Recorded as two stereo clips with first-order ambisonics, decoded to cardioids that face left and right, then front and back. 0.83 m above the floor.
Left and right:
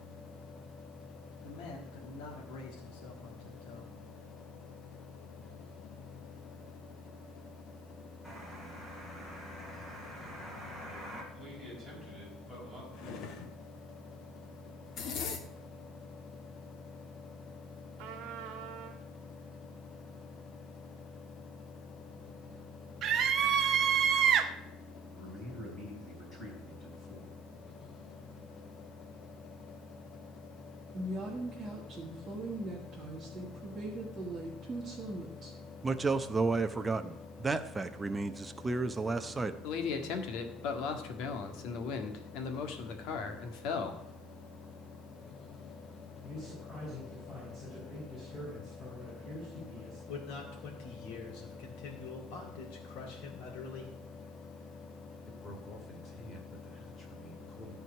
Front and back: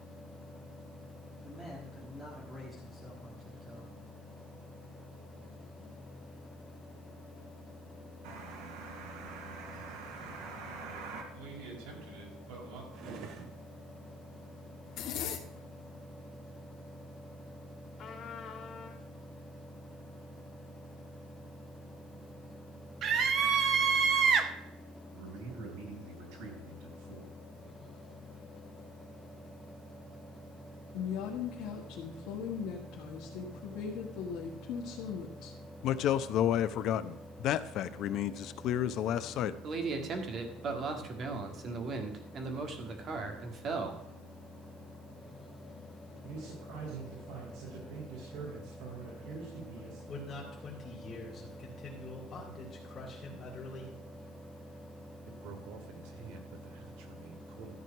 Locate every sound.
1.4 s a man speaking: 95° left, 1.6 m
8.2 s a bird: 175° left, 3 m
11.3 s a man speaking: straight behind, 5.5 m
12.9 s a drawer: 135° left, 1.2 m
14.9 s a zipper: 40° left, 1.2 m
18.0 s a trumpet: 55° right, 1.2 m
23.0 s a scream: 135° right, 0.7 m
25.1 s a man speaking: 160° left, 5 m
30.9 s a woman speaking: 15° right, 1.8 m
35.8 s a man speaking: 15° right, 0.6 m
39.6 s a man speaking: 120° left, 1.7 m
46.2 s a man speaking: 170° left, 4 m
50.1 s a man speaking: 65° left, 3 m
55.3 s a man speaking: 160° left, 2.5 m